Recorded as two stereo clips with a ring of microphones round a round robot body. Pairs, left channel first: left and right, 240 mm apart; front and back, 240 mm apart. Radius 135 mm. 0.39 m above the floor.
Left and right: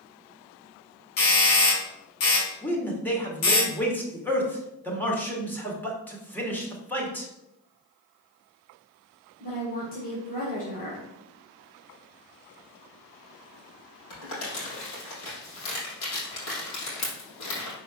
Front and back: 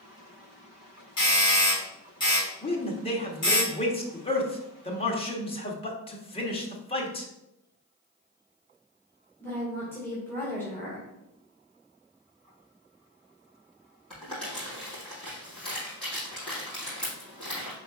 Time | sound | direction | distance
1.2 | a doorbell | 70° left | 3 m
2.6 | a man speaking | 20° left | 1.3 m
9.4 | a woman speaking | 75° left | 1.7 m
14.1 | crumpling | 90° left | 3.5 m